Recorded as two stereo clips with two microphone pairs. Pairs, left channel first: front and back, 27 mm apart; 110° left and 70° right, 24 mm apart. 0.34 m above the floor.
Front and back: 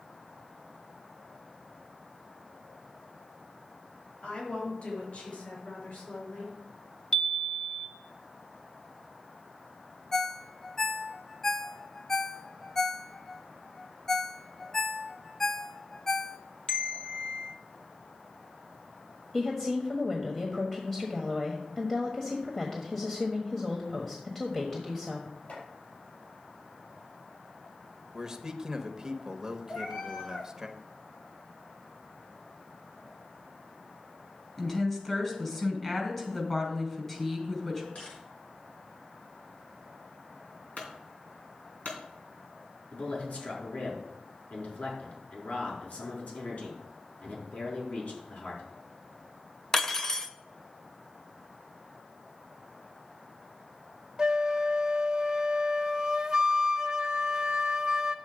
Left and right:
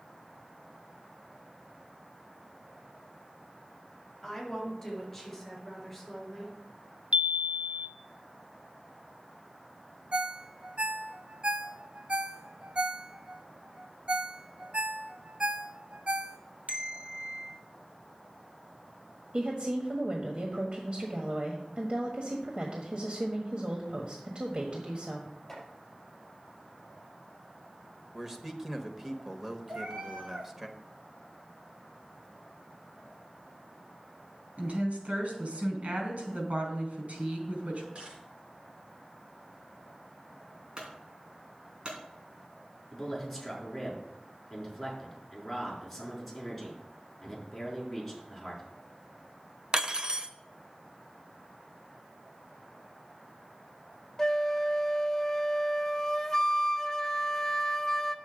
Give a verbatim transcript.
I won't do it, she said rather slowly. He had seen from the window the approach of Mister Galloway, and delicacy prevented his assuming his old post until bade to do so. We're speaking of a people little capable of abstract. Intense thirst was soon added to the bodily fatigue with which the bullet had struck a rib, been deflected and robbed of some of its energy, and had barely reached the heart.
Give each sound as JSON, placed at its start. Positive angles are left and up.
{"t": 4.2, "sound": "a woman speaking", "azimuth_deg": 40, "distance_m": 5.5}
{"t": 7.1, "sound": "a chime", "azimuth_deg": -60, "distance_m": 1.4}
{"t": 10.1, "sound": "a ringtone", "azimuth_deg": -70, "distance_m": 0.6}
{"t": 16.7, "sound": "a bell", "azimuth_deg": -60, "distance_m": 1.6}
{"t": 19.3, "sound": "a woman speaking", "azimuth_deg": -75, "distance_m": 1.4}
{"t": 25.5, "sound": "chopping", "azimuth_deg": 30, "distance_m": 6.0}
{"t": 28.1, "sound": "a man speaking", "azimuth_deg": -130, "distance_m": 1.1}
{"t": 29.7, "sound": "a cat meowing", "azimuth_deg": -40, "distance_m": 2.5}
{"t": 34.6, "sound": "a woman speaking", "azimuth_deg": -70, "distance_m": 3.0}
{"t": 38.0, "sound": "a camera shutter", "azimuth_deg": -30, "distance_m": 5.0}
{"t": 40.8, "sound": "a clunk", "azimuth_deg": -15, "distance_m": 3.5}
{"t": 42.9, "sound": "a man speaking", "azimuth_deg": 25, "distance_m": 4.5}
{"t": 49.7, "sound": "cutlery clinking", "azimuth_deg": -50, "distance_m": 0.6}
{"t": 54.2, "sound": "a flute", "azimuth_deg": 160, "distance_m": 0.7}